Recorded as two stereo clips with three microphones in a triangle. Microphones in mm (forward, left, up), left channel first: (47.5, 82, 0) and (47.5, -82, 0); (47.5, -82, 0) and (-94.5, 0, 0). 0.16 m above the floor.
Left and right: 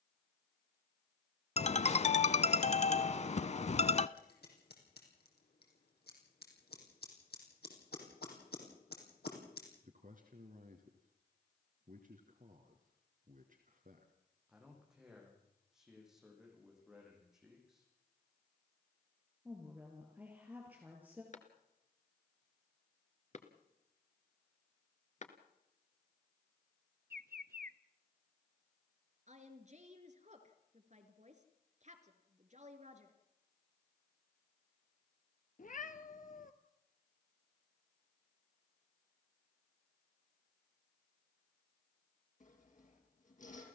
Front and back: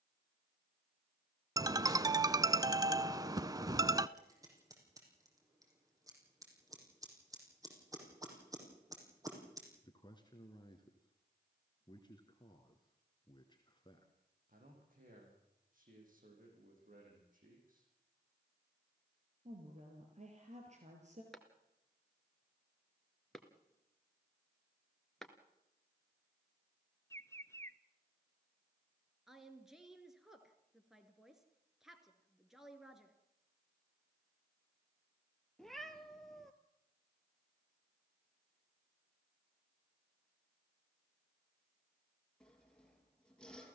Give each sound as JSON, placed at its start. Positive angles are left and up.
{"t": 1.6, "sound": "a ringtone", "azimuth_deg": 95, "distance_m": 0.5}
{"t": 4.2, "sound": "scissors", "azimuth_deg": 80, "distance_m": 5.0}
{"t": 9.8, "sound": "a man speaking", "azimuth_deg": -85, "distance_m": 2.0}
{"t": 14.5, "sound": "a man speaking", "azimuth_deg": -175, "distance_m": 7.5}
{"t": 19.4, "sound": "a woman speaking", "azimuth_deg": -170, "distance_m": 3.5}
{"t": 21.3, "sound": "a clap", "azimuth_deg": 60, "distance_m": 1.9}
{"t": 27.1, "sound": "a bird", "azimuth_deg": -105, "distance_m": 0.6}
{"t": 29.3, "sound": "a woman speaking", "azimuth_deg": -120, "distance_m": 2.5}
{"t": 35.6, "sound": "a cat meowing", "azimuth_deg": 60, "distance_m": 1.3}
{"t": 42.4, "sound": "sawing", "azimuth_deg": 55, "distance_m": 3.0}